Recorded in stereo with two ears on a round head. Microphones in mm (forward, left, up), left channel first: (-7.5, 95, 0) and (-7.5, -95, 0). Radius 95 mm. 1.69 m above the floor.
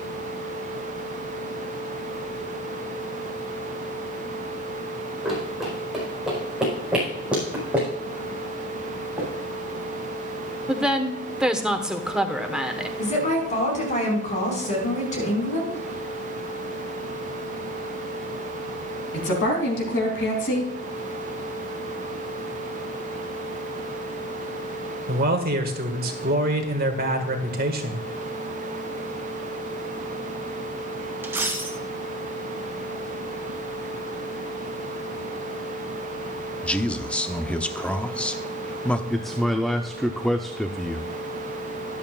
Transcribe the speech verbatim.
But then there's not so clever a man in. Is it my fault if I am called suddenly to England? It's a bargain, declared Patsy. The wealthier students gloried in their bad reputation. Jesus on his cross. It's my last request of you.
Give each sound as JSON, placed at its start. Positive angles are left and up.
{"t": 5.2, "sound": "running footsteps", "side_deg": 0, "distance_m": 4.5}
{"t": 10.7, "sound": "a woman speaking", "side_deg": -5, "distance_m": 1.2}
{"t": 13.0, "sound": "a woman speaking", "side_deg": 35, "distance_m": 5.0}
{"t": 19.1, "sound": "a woman speaking", "side_deg": 55, "distance_m": 3.0}
{"t": 25.1, "sound": "a man speaking", "side_deg": -45, "distance_m": 1.7}
{"t": 31.2, "sound": "a dropped coin", "side_deg": -10, "distance_m": 1.0}
{"t": 36.6, "sound": "a man speaking", "side_deg": 5, "distance_m": 0.7}
{"t": 39.1, "sound": "a man speaking", "side_deg": 0, "distance_m": 0.6}